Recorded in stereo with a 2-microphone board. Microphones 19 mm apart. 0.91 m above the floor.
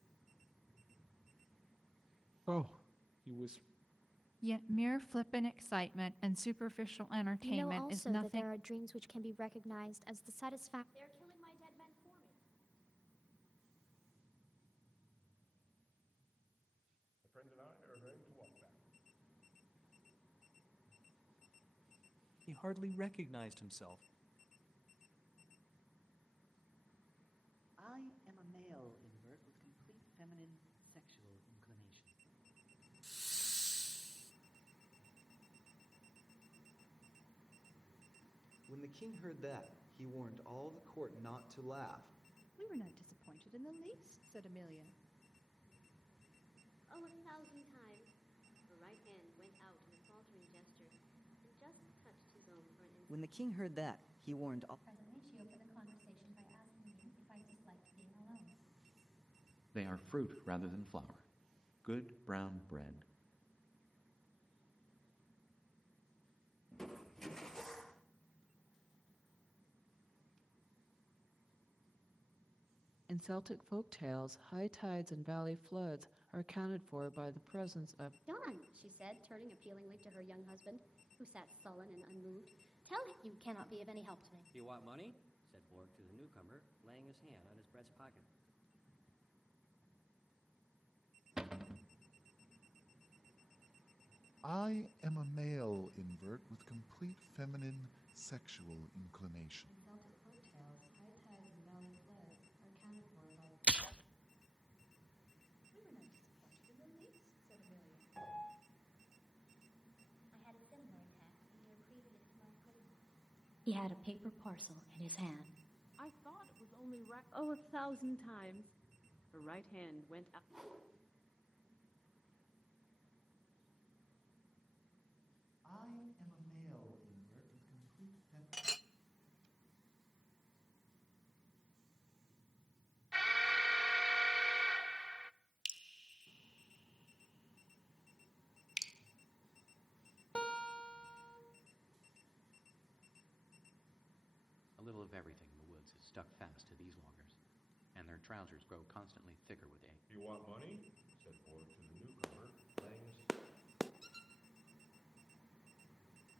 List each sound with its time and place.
2.5 s a man speaking: 35° right (ahead or behind), 0.6 m
4.4 s a woman speaking: 15° left (ahead or behind), 0.6 m
7.4 s a woman speaking: 25° right (ahead or behind), 0.6 m
10.9 s a woman speaking: 15° left (ahead or behind), 3.5 m
17.2 s a man speaking: 20° left (ahead or behind), 5.5 m
22.5 s a man speaking: 30° left (ahead or behind), 0.8 m
27.8 s a man speaking: 70° right (ahead or behind), 3 m
33.0 s a hiss: 20° left (ahead or behind), 0.8 m
38.7 s a man speaking: 35° right (ahead or behind), 2.5 m
42.6 s a woman speaking: 45° left (ahead or behind), 1.2 m
46.9 s a woman speaking: 75° left (ahead or behind), 4 m
53.1 s a man speaking: 10° right (ahead or behind), 0.6 m
54.9 s a woman speaking: 30° right (ahead or behind), 7.5 m
59.7 s a man speaking: 55° left (ahead or behind), 1.5 m
66.7 s crushing: 20° left (ahead or behind), 9.5 m
73.1 s a woman speaking: 35° right (ahead or behind), 0.8 m
78.3 s a woman speaking: 65° right (ahead or behind), 2 m
83.2 s a woman speaking: 45° right (ahead or behind), 2 m
84.5 s a man speaking: 5° right (ahead or behind), 1.7 m
91.4 s a cupboard door: 25° right (ahead or behind), 1.8 m
94.4 s a man speaking: 35° left (ahead or behind), 0.8 m
99.7 s a woman speaking: 60° right (ahead or behind), 5.5 m
103.6 s a splash: 65° right (ahead or behind), 0.7 m
105.7 s a woman speaking: 30° left (ahead or behind), 5 m
108.2 s a piano: 45° left (ahead or behind), 9.5 m
110.3 s a woman speaking: 60° right (ahead or behind), 5 m
113.7 s a woman speaking: 55° right (ahead or behind), 2 m
116.0 s a woman speaking: 55° left (ahead or behind), 1.7 m
117.3 s a woman speaking: 65° left (ahead or behind), 1.6 m
120.5 s a whoosh: 10° right (ahead or behind), 8 m
125.6 s a man speaking: 35° left (ahead or behind), 8.5 m
128.5 s a clink: 20° right (ahead or behind), 0.5 m
133.1 s an alarm: 20° right (ahead or behind), 0.8 m
135.7 s dripping: 35° right (ahead or behind), 1.4 m
140.3 s a guitar: 60° left (ahead or behind), 3.5 m
144.8 s a man speaking: 55° left (ahead or behind), 1.6 m
150.1 s a man speaking: 55° left (ahead or behind), 5.5 m
152.2 s a clap: 10° left (ahead or behind), 0.7 m
154.0 s a squeak: 10° right (ahead or behind), 3 m